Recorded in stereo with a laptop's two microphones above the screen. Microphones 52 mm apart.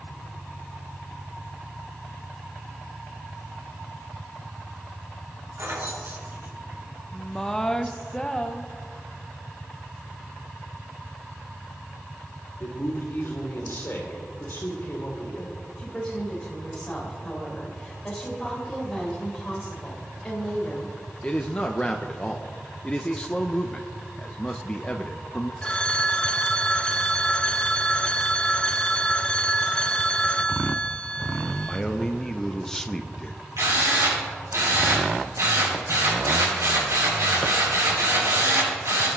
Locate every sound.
5.6 s keys jangling: 55° right (ahead or behind), 3 m
7.1 s a woman speaking: 10° left (ahead or behind), 0.7 m
12.6 s a man speaking: 50° left (ahead or behind), 2.5 m
15.8 s a woman speaking: 10° left (ahead or behind), 3.5 m
21.2 s a man speaking: 20° left (ahead or behind), 0.7 m
25.6 s a phone ringing: 20° left (ahead or behind), 0.7 m
31.7 s a man speaking: 10° left (ahead or behind), 0.6 m
33.6 s a drill: 70° right (ahead or behind), 6.5 m